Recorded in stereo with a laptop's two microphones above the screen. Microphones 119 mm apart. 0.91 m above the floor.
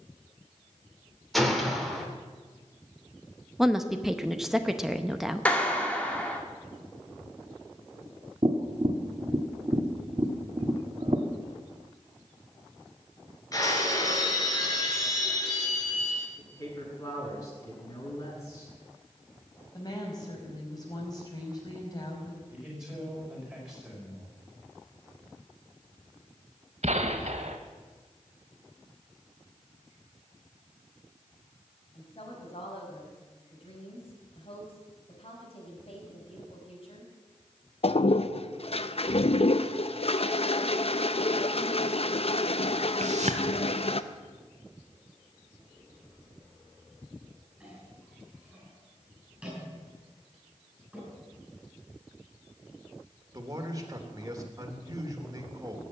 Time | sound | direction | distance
1.3 | a gunshot | centre (ahead or behind) | 3 m
3.6 | a woman speaking | 5° right (ahead or behind) | 0.6 m
5.5 | a clap | 10° left (ahead or behind) | 1.6 m
8.4 | tapping | 50° right (ahead or behind) | 1.0 m
13.5 | breaking glass | 30° left (ahead or behind) | 3.5 m
16.4 | a woman speaking | 30° left (ahead or behind) | 6.5 m
19.7 | a woman speaking | 35° left (ahead or behind) | 5 m
22.5 | a man speaking | 5° right (ahead or behind) | 5 m
26.8 | a gunshot | 70° right (ahead or behind) | 1.6 m
31.9 | a woman speaking | 50° left (ahead or behind) | 6 m
37.8 | a toilet flushing | 55° left (ahead or behind) | 0.5 m
43.0 | a whoosh | 70° right (ahead or behind) | 1.4 m
47.6 | a clink | 5° right (ahead or behind) | 8.5 m
53.3 | a man speaking | 30° right (ahead or behind) | 3 m